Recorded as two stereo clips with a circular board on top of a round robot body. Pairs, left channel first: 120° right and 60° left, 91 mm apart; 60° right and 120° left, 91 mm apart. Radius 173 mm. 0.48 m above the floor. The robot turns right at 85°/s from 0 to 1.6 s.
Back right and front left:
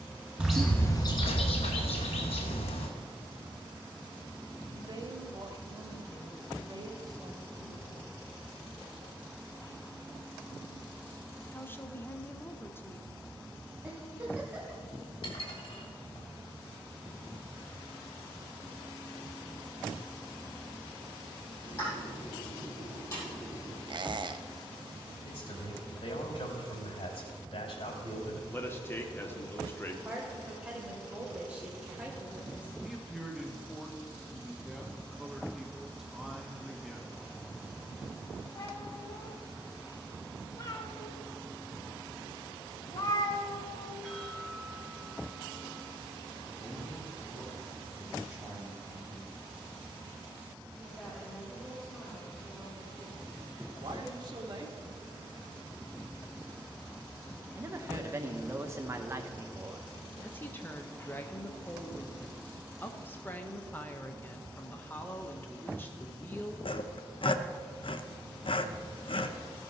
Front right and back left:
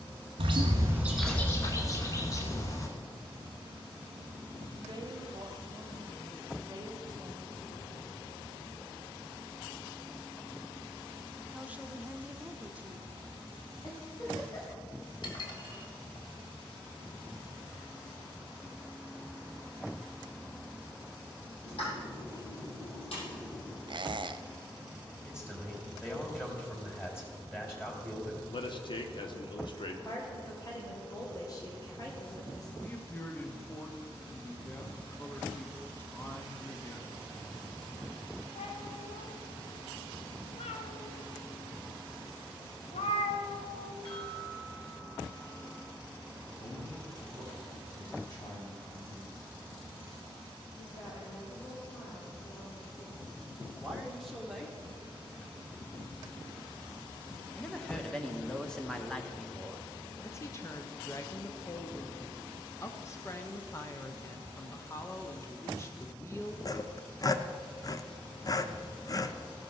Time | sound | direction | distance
0.4 | a bird | 140° left | 0.9 m
4.7 | a woman speaking | 80° left | 1.8 m
11.5 | a woman speaking | 175° right | 1.0 m
13.8 | a giggle | 15° right | 3 m
15.2 | dishes clattering | 90° right | 3 m
21.7 | a pop | 55° right | 4.5 m
23.9 | a squeak | 90° left | 0.5 m
25.2 | a man speaking | 125° right | 2.5 m
28.5 | a man speaking | 60° right | 1.5 m
30.1 | a woman speaking | 15° right | 2.5 m
32.8 | a man speaking | 25° right | 1.4 m
38.5 | a cat meowing | 65° right | 0.9 m
44.0 | a chime | 30° right | 5 m
46.6 | a man speaking | 15° right | 5 m
50.8 | a woman speaking | 35° right | 2 m
53.8 | a man speaking | 30° left | 1.6 m
57.5 | a woman speaking | 20° left | 1.2 m
60.2 | a woman speaking | 75° right | 1.1 m
66.7 | sawing | 110° right | 0.7 m